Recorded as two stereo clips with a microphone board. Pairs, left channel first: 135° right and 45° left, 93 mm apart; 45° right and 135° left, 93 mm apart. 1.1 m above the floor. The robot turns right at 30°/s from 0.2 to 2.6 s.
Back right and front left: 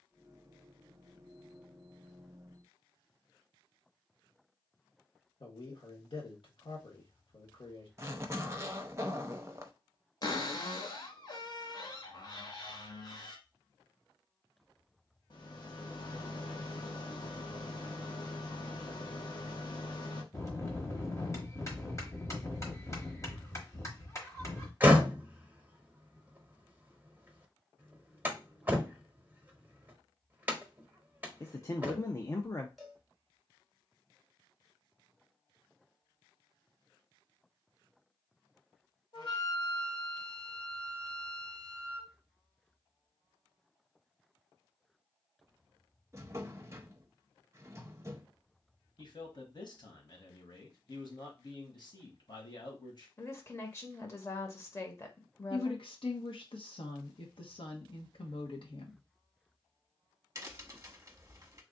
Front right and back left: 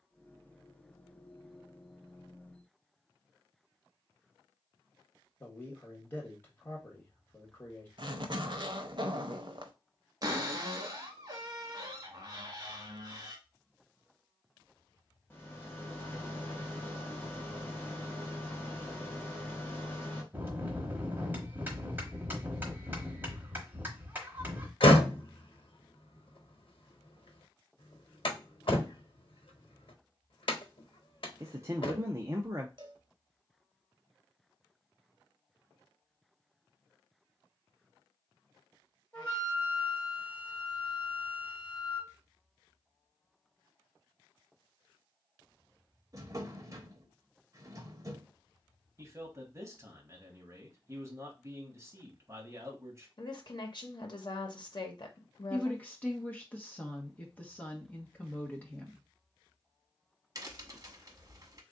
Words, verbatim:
But we are indebted to property for the creation. Is the Tin Woodman the Emperor of... He felt that this time, at any rate, he was not being deceived by the outward... In this connection, a desire to state that... He would extinguish the sun if the sun incommoded him.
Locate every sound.
5.4 s a man speaking: 110° right, 1.6 m
8.0 s a zipper: 105° left, 0.6 m
10.2 s a cupboard door: 175° right, 1.1 m
15.3 s a rattle: 105° right, 1.1 m
20.3 s a bell: 170° right, 1.1 m
24.8 s a door slam: 25° right, 0.9 m
31.4 s a man speaking: straight behind, 0.5 m
32.8 s a cowbell: 135° left, 1.2 m
39.1 s a flute: 115° right, 2.5 m
46.1 s a drawer: 100° left, 0.6 m
49.0 s a man speaking: 170° right, 1.5 m
53.2 s a woman speaking: 75° right, 1.1 m
55.5 s a woman speaking: 120° right, 1.2 m
60.4 s a crack: 95° left, 0.8 m